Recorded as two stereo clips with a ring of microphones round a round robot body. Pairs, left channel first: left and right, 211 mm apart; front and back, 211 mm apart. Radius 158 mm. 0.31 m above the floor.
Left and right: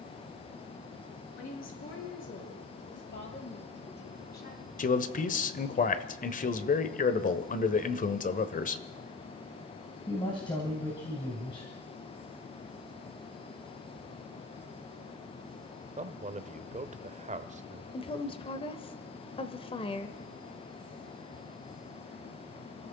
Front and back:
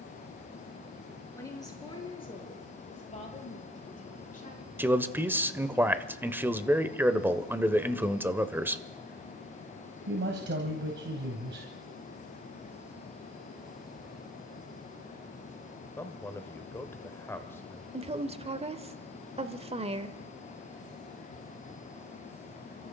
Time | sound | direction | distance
1.3 | a woman speaking | 75° left | 5 m
4.8 | a man speaking | 105° left | 1.2 m
10.1 | a man speaking | 160° left | 2 m
16.0 | a man speaking | 70° right | 1.0 m
17.9 | a woman speaking | 140° left | 1.1 m